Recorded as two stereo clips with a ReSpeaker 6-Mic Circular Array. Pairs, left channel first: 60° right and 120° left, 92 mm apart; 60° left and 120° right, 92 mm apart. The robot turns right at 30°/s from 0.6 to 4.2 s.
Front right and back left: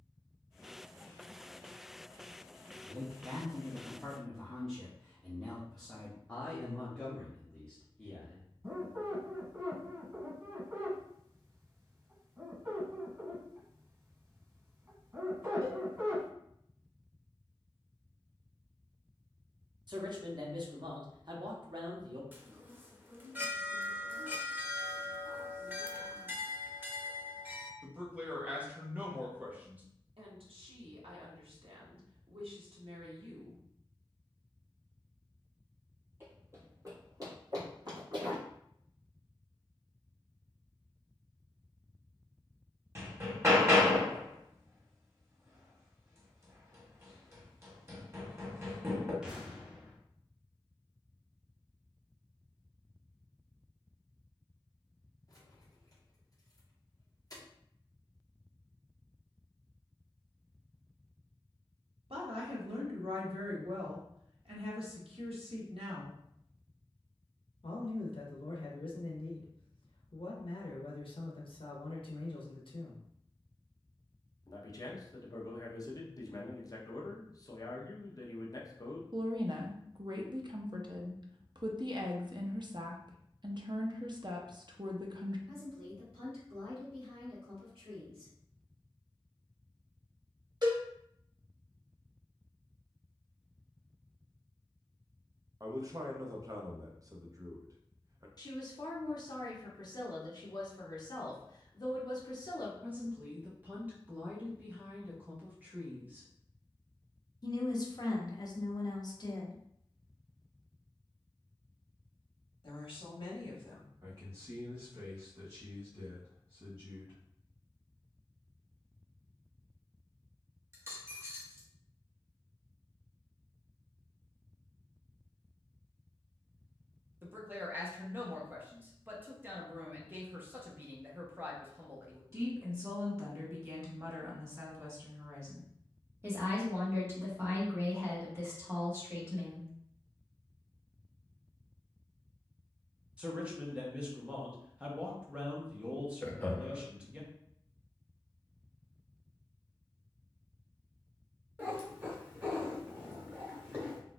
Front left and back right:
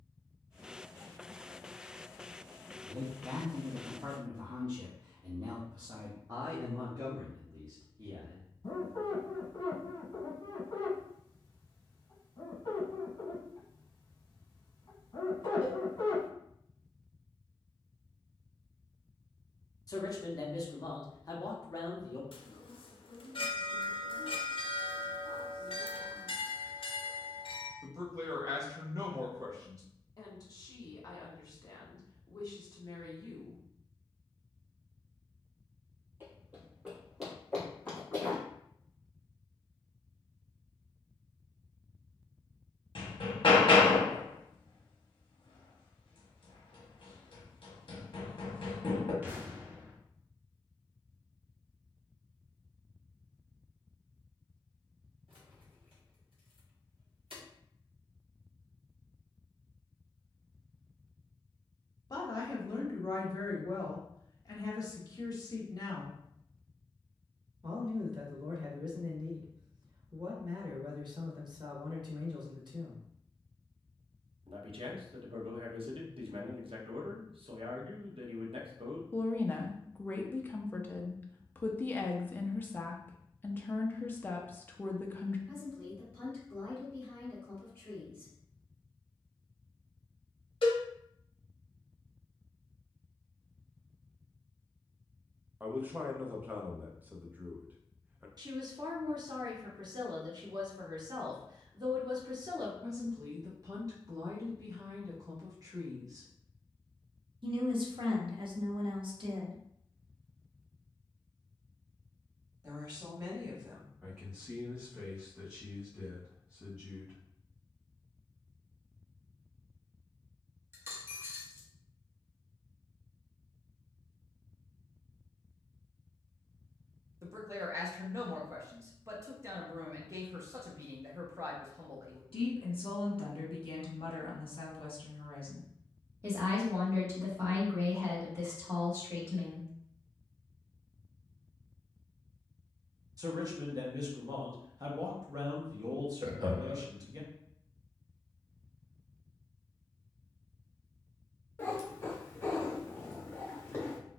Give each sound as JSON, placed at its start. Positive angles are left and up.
{"t": 2.9, "sound": "a man speaking", "azimuth_deg": 170, "distance_m": 0.7}
{"t": 6.3, "sound": "a man speaking", "azimuth_deg": -135, "distance_m": 0.9}
{"t": 8.6, "sound": "a squeak", "azimuth_deg": 70, "distance_m": 1.4}
{"t": 15.6, "sound": "a cowbell", "azimuth_deg": 170, "distance_m": 1.8}
{"t": 19.9, "sound": "a man speaking", "azimuth_deg": 100, "distance_m": 0.9}
{"t": 22.3, "sound": "a chime", "azimuth_deg": 50, "distance_m": 0.5}
{"t": 27.8, "sound": "a man speaking", "azimuth_deg": -170, "distance_m": 0.9}
{"t": 30.2, "sound": "a woman speaking", "azimuth_deg": 110, "distance_m": 1.1}
{"t": 36.2, "sound": "running footsteps", "azimuth_deg": 180, "distance_m": 2.0}
{"t": 43.0, "sound": "hammering", "azimuth_deg": 60, "distance_m": 1.0}
{"t": 49.2, "sound": "an explosion", "azimuth_deg": -165, "distance_m": 0.8}
{"t": 55.3, "sound": "keys jangling", "azimuth_deg": -110, "distance_m": 1.5}
{"t": 62.1, "sound": "a woman speaking", "azimuth_deg": 110, "distance_m": 1.2}
{"t": 67.6, "sound": "a man speaking", "azimuth_deg": -80, "distance_m": 1.1}
{"t": 74.5, "sound": "a man speaking", "azimuth_deg": -110, "distance_m": 0.8}
{"t": 79.1, "sound": "a woman speaking", "azimuth_deg": 125, "distance_m": 0.6}
{"t": 85.5, "sound": "a woman speaking", "azimuth_deg": 125, "distance_m": 1.9}
{"t": 90.6, "sound": "a cowbell", "azimuth_deg": 80, "distance_m": 1.2}
{"t": 95.6, "sound": "a man speaking", "azimuth_deg": 170, "distance_m": 0.6}
{"t": 98.4, "sound": "a woman speaking", "azimuth_deg": -90, "distance_m": 0.9}
{"t": 102.8, "sound": "a woman speaking", "azimuth_deg": -170, "distance_m": 0.8}
{"t": 107.4, "sound": "a woman speaking", "azimuth_deg": -100, "distance_m": 0.9}
{"t": 112.6, "sound": "a woman speaking", "azimuth_deg": -75, "distance_m": 1.4}
{"t": 114.0, "sound": "a man speaking", "azimuth_deg": 160, "distance_m": 0.9}
{"t": 120.7, "sound": "a dropped coin", "azimuth_deg": 180, "distance_m": 0.8}
{"t": 127.2, "sound": "a man speaking", "azimuth_deg": -175, "distance_m": 0.9}
{"t": 132.3, "sound": "a woman speaking", "azimuth_deg": 65, "distance_m": 1.2}
{"t": 136.2, "sound": "a woman speaking", "azimuth_deg": -175, "distance_m": 1.3}
{"t": 143.2, "sound": "a man speaking", "azimuth_deg": -165, "distance_m": 0.9}
{"t": 146.2, "sound": "laughter", "azimuth_deg": -130, "distance_m": 0.6}
{"t": 151.6, "sound": "a cat meowing", "azimuth_deg": 80, "distance_m": 0.9}